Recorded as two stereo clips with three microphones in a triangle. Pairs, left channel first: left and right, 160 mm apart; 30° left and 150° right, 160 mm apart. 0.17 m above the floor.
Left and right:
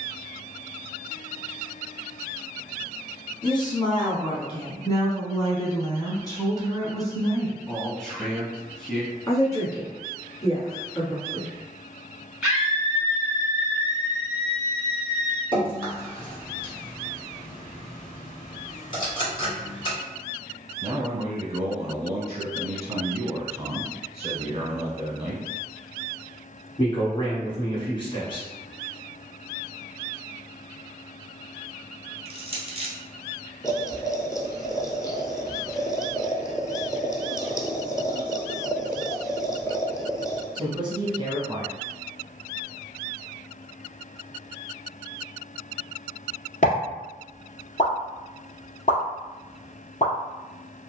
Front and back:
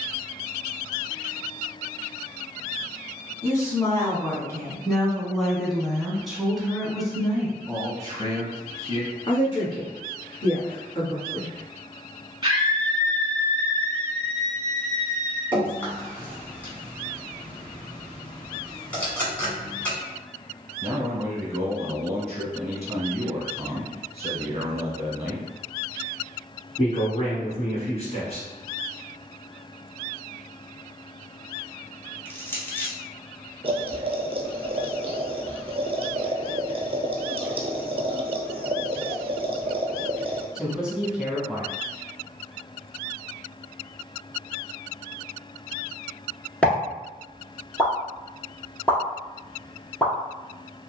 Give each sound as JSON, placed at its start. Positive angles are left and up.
{"t": 3.4, "sound": "a woman speaking", "azimuth_deg": 75, "distance_m": 1.1}
{"t": 4.8, "sound": "a woman speaking", "azimuth_deg": 120, "distance_m": 1.2}
{"t": 7.7, "sound": "a man speaking", "azimuth_deg": 170, "distance_m": 1.8}
{"t": 9.3, "sound": "a woman speaking", "azimuth_deg": 40, "distance_m": 1.4}
{"t": 12.4, "sound": "a scream", "azimuth_deg": 175, "distance_m": 1.4}
{"t": 15.5, "sound": "dripping", "azimuth_deg": 100, "distance_m": 1.4}
{"t": 20.8, "sound": "a man speaking", "azimuth_deg": -115, "distance_m": 1.0}
{"t": 26.8, "sound": "a man speaking", "azimuth_deg": 45, "distance_m": 1.5}
{"t": 32.2, "sound": "crushing", "azimuth_deg": -45, "distance_m": 1.0}
{"t": 33.6, "sound": "boiling", "azimuth_deg": 160, "distance_m": 0.6}
{"t": 40.5, "sound": "a man speaking", "azimuth_deg": -70, "distance_m": 1.1}
{"t": 46.6, "sound": "a pop", "azimuth_deg": 110, "distance_m": 0.9}